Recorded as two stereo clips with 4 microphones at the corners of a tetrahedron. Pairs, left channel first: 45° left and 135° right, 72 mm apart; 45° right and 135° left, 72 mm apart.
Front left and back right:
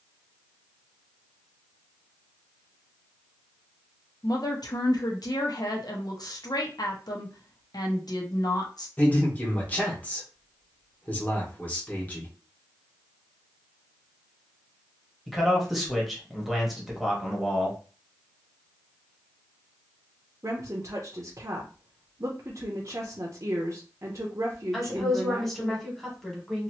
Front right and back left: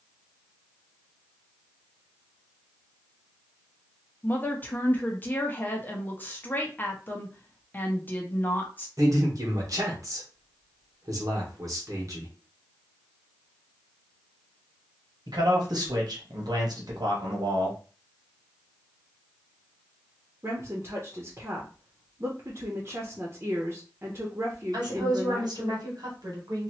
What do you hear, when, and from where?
4.2 s a woman speaking: 20° left, 0.9 m
9.0 s a man speaking: 110° left, 1.4 m
15.3 s a man speaking: 135° left, 1.2 m
20.4 s a woman speaking: straight behind, 0.7 m
24.7 s a woman speaking: 130° left, 1.5 m